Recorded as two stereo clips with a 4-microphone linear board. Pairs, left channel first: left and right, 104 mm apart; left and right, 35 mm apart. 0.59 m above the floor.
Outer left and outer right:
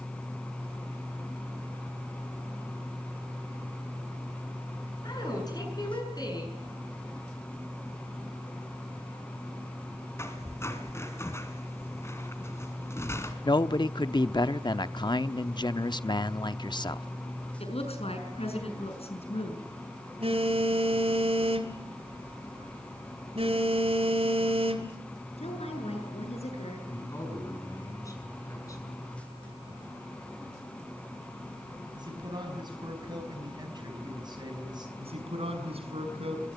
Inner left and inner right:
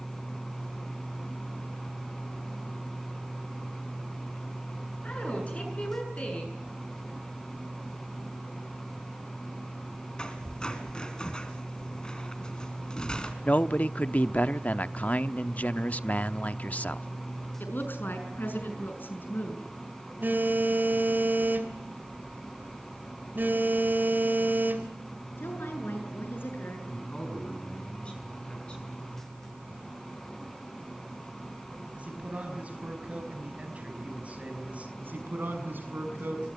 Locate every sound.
5.0 s a woman speaking: 40° left (ahead or behind), 8.5 m
10.2 s a squeak: 25° left (ahead or behind), 2.5 m
13.4 s a man speaking: 45° left (ahead or behind), 0.7 m
17.6 s a woman speaking: 75° left (ahead or behind), 5.5 m
20.2 s a phone buzzing: 65° right (ahead or behind), 3 m
25.4 s a woman speaking: 85° left, 7.5 m
26.9 s a man speaking: 30° left (ahead or behind), 6.5 m
31.9 s a man speaking: 45° right (ahead or behind), 5 m
35.0 s a man speaking: 70° right (ahead or behind), 6.5 m